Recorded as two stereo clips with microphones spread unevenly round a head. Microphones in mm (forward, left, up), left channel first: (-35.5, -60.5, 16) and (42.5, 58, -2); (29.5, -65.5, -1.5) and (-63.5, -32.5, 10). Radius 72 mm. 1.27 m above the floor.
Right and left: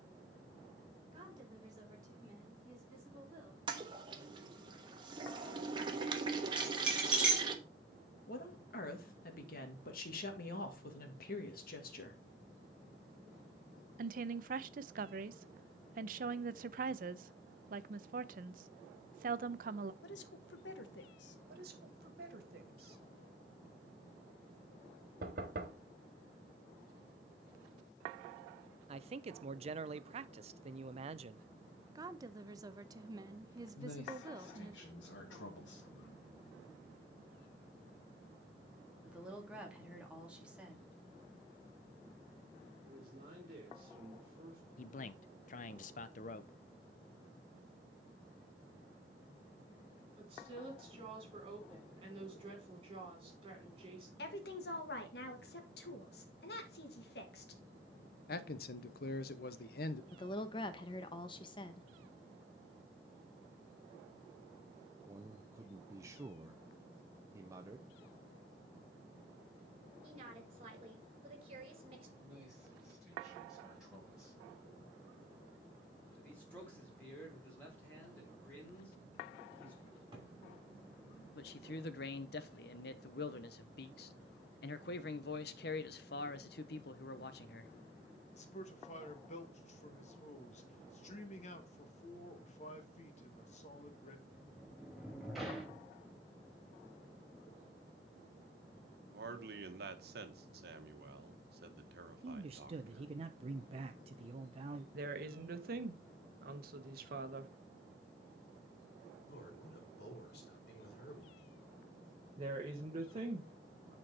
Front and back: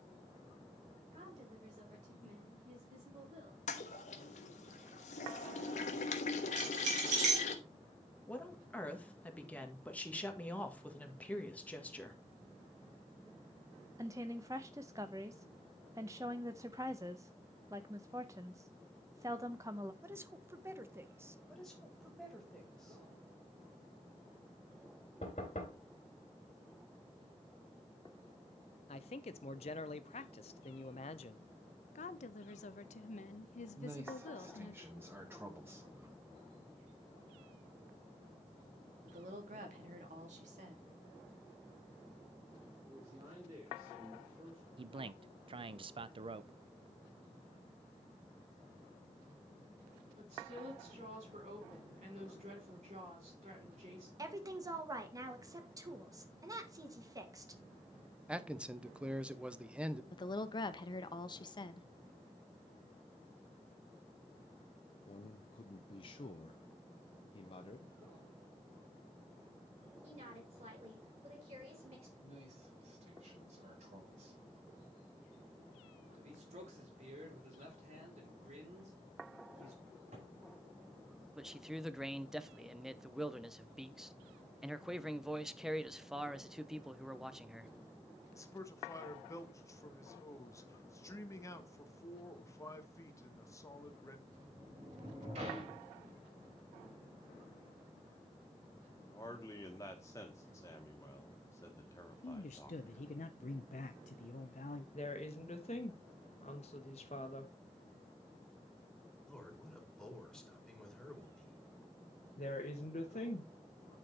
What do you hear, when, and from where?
1.1 s a woman speaking: 115° left, 4 m; by 3.6 s 135° left, 6 m
3.7 s a toilet flushing: 5° right, 1.1 m
6.6 s keys jangling: 140° left, 2.5 m
8.3 s a woman speaking: 95° right, 1.7 m
14.0 s a woman speaking: 95° left, 0.6 m
20.0 s a woman speaking: 135° right, 1.0 m
21.5 s a woman speaking: 65° left, 1.7 m
25.2 s knocking: 30° left, 1.6 m
28.9 s a man speaking: 10° left, 0.5 m
31.9 s a woman speaking: 10° right, 0.6 m
33.8 s a man speaking: 130° right, 1.5 m
39.0 s a woman speaking: 140° left, 2 m
42.9 s a man speaking: 110° left, 3 m
44.8 s a man speaking: 165° right, 0.5 m
50.2 s a woman speaking: 115° left, 4.5 m
54.2 s a woman speaking: 145° right, 1.8 m
58.3 s a man speaking: 120° right, 0.8 m
60.1 s a woman speaking: 65° right, 1.0 m
65.0 s a man speaking: 5° right, 0.7 m
70.0 s a woman speaking: 110° left, 3 m
72.2 s a man speaking: 145° left, 5.5 m
76.1 s a man speaking: 155° left, 4 m
79.9 s a cupboard door: 120° left, 6 m
81.3 s a man speaking: 110° right, 0.9 m
88.3 s a man speaking: 80° right, 1.4 m
94.3 s a sliding door: 145° left, 3 m
99.1 s a man speaking: 50° left, 1.3 m
102.2 s a man speaking: 5° left, 0.5 m
104.9 s a woman speaking: 30° left, 1.0 m
109.3 s a man speaking: 105° right, 3 m
112.4 s a woman speaking: straight ahead, 1.0 m